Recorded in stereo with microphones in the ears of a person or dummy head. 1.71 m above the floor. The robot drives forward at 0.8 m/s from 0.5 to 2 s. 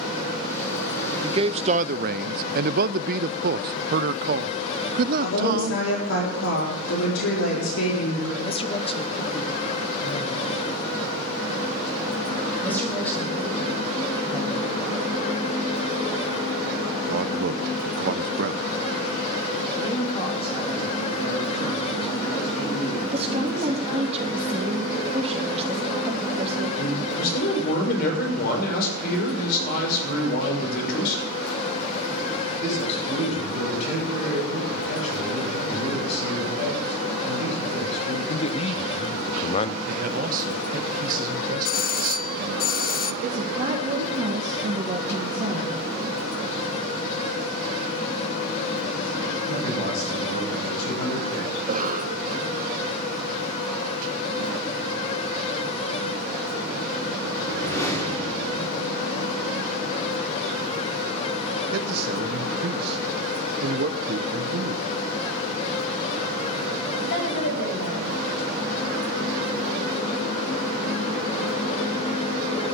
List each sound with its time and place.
1.2 s a man speaking: 25° right (ahead or behind), 0.9 m; by 5.9 s 50° right (ahead or behind), 0.5 m
5.2 s a woman speaking: 75° left (ahead or behind), 4 m
8.4 s a man speaking: 30° left (ahead or behind), 0.9 m
12.6 s a man speaking: 10° left (ahead or behind), 3.5 m
17.1 s a man speaking: 60° right (ahead or behind), 0.9 m
19.7 s a man speaking: 30° left (ahead or behind), 3.5 m
23.1 s a woman speaking: 30° right (ahead or behind), 3 m
26.8 s a man speaking: 55° left (ahead or behind), 6 m
32.6 s a man speaking: 40° left (ahead or behind), 9 m
38.3 s a man speaking: 30° left (ahead or behind), 0.6 m
39.9 s a man speaking: 45° right (ahead or behind), 1.5 m
41.6 s a doorbell: 45° left (ahead or behind), 0.7 m
43.2 s a woman speaking: 40° right (ahead or behind), 1.7 m
49.5 s a man speaking: 70° left (ahead or behind), 8 m
51.5 s a cough: 45° right (ahead or behind), 0.9 m
57.4 s a whoosh: 10° left (ahead or behind), 4 m
61.7 s a man speaking: 55° right (ahead or behind), 1.2 m
67.0 s a woman speaking: 60° left (ahead or behind), 4.5 m